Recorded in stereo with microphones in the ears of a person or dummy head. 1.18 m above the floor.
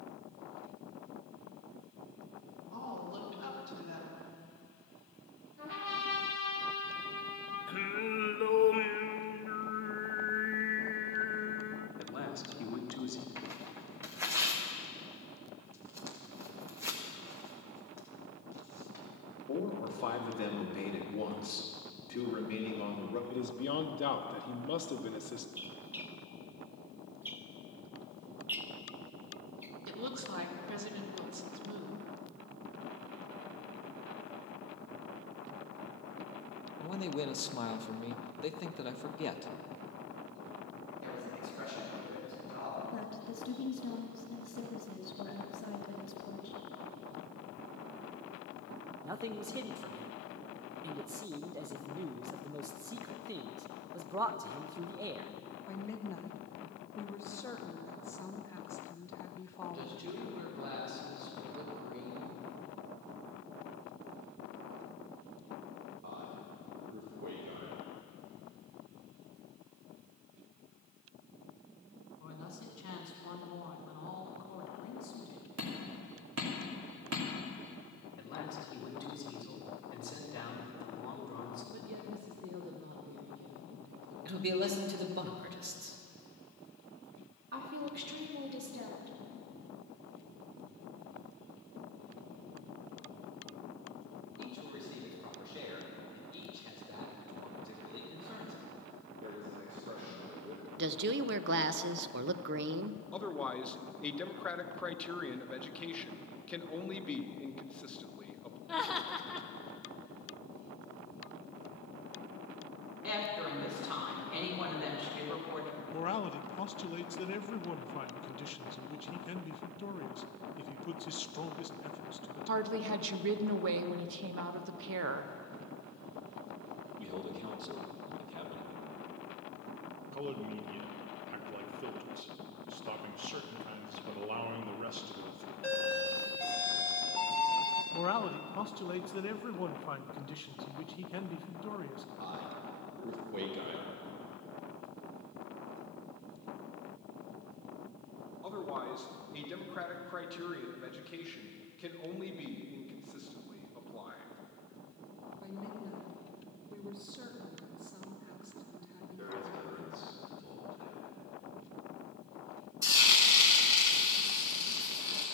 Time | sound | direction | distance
2.7 | a woman speaking | 85° right | 4 m
5.6 | a trumpet | 70° right (ahead or behind) | 3.5 m
7.7 | singing | 50° left (ahead or behind) | 0.6 m
12.0 | a man speaking | 60° left (ahead or behind) | 1.2 m
13.3 | tearing paper | 15° right (ahead or behind) | 0.7 m
19.5 | a man speaking | 40° left (ahead or behind) | 1.6 m
23.3 | a man speaking | 50° left (ahead or behind) | 0.7 m
25.6 | a squeak | 10° right (ahead or behind) | 0.6 m
29.9 | a woman speaking | 70° right (ahead or behind) | 1.6 m
36.8 | a man speaking | 35° left (ahead or behind) | 0.7 m
41.0 | a man speaking | 40° right (ahead or behind) | 5.5 m
42.9 | a woman speaking | 85° left | 1.2 m
49.0 | a man speaking | 20° right (ahead or behind) | 0.5 m
55.7 | a woman speaking | 15° left (ahead or behind) | 0.8 m
59.7 | a woman speaking | 45° right (ahead or behind) | 2.5 m
66.0 | a man speaking | 50° right (ahead or behind) | 1.2 m
72.2 | a man speaking | 70° left (ahead or behind) | 1.6 m
75.6 | hammering | 75° right (ahead or behind) | 2.5 m
78.2 | a man speaking | 20° left (ahead or behind) | 2.5 m
81.7 | a woman speaking | 55° right (ahead or behind) | 1.1 m
84.2 | a man speaking | 45° right (ahead or behind) | 1.0 m
87.5 | a woman speaking | 50° right (ahead or behind) | 2.5 m
94.4 | a man speaking | 20° right (ahead or behind) | 1.8 m
99.2 | a man speaking | 35° right (ahead or behind) | 1.3 m
100.8 | a woman speaking | 60° right (ahead or behind) | 0.6 m
103.1 | a man speaking | 10° left (ahead or behind) | 0.8 m
108.7 | laughter | centre (ahead or behind) | 0.9 m
113.0 | a woman speaking | 10° right (ahead or behind) | 4 m
115.9 | a man speaking | 35° left (ahead or behind) | 0.7 m
122.5 | a woman speaking | 70° right (ahead or behind) | 0.7 m
127.0 | a man speaking | 40° right (ahead or behind) | 1.7 m
130.1 | a man speaking | 40° right (ahead or behind) | 0.6 m
135.6 | a doorbell | 10° left (ahead or behind) | 1.8 m
137.9 | a man speaking | 25° left (ahead or behind) | 0.6 m
142.2 | a man speaking | 50° right (ahead or behind) | 1.2 m
148.4 | a man speaking | centre (ahead or behind) | 1.4 m
155.4 | a woman speaking | 20° right (ahead or behind) | 1.9 m
159.2 | a man speaking | 35° right (ahead or behind) | 3 m
162.8 | frying | 20° right (ahead or behind) | 2.5 m